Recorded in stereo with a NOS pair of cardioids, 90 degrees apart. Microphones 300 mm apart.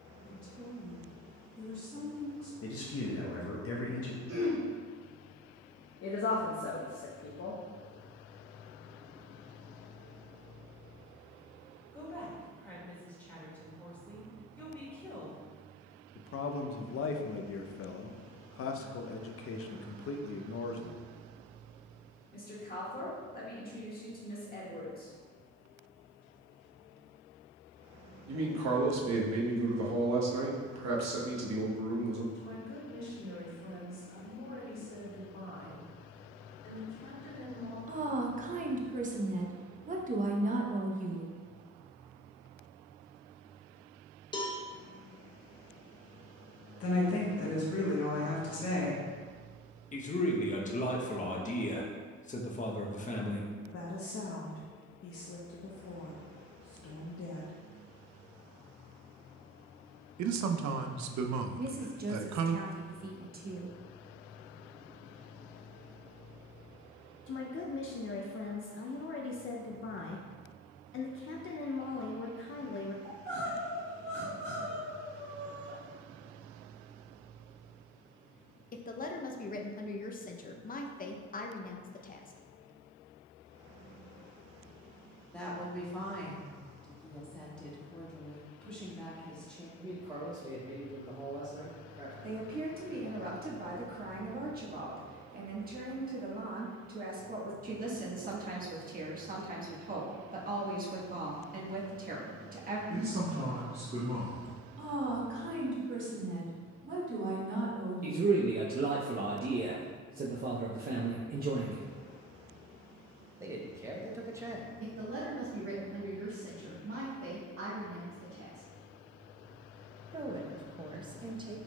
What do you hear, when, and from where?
0.2 s a woman speaking: 5° left, 1.1 m
2.6 s a man speaking: 50° left, 0.8 m
4.3 s throat clearing: 65° right, 1.9 m
6.0 s a woman speaking: 55° left, 0.8 m
11.9 s a woman speaking: 5° left, 1.8 m
16.1 s a man speaking: 50° left, 0.5 m
22.3 s a woman speaking: 30° left, 1.6 m
28.3 s a man speaking: 60° right, 1.1 m
32.4 s a woman speaking: 70° left, 1.8 m
37.9 s a woman speaking: 25° right, 0.7 m
44.3 s a cowbell: 15° left, 0.8 m
46.8 s a woman speaking: 55° left, 1.2 m
49.9 s a man speaking: 25° left, 0.8 m
53.7 s a woman speaking: 50° left, 0.7 m
60.2 s a man speaking: 70° right, 0.5 m
61.6 s a woman speaking: 30° right, 0.8 m
67.3 s a woman speaking: 45° left, 0.5 m
73.0 s crying: 35° right, 2.0 m
78.7 s a woman speaking: 30° left, 0.5 m
85.3 s a woman speaking: 5° left, 1.6 m
89.8 s a man speaking: 15° right, 0.7 m
92.2 s a woman speaking: 30° right, 1.3 m
97.6 s a woman speaking: 30° right, 1.2 m
102.9 s a man speaking: 20° right, 0.9 m
104.8 s a woman speaking: 40° right, 1.7 m
108.0 s a man speaking: 30° right, 0.5 m
113.4 s a man speaking: 10° right, 0.7 m
114.8 s a woman speaking: 45° right, 1.2 m
120.1 s a woman speaking: 15° right, 0.7 m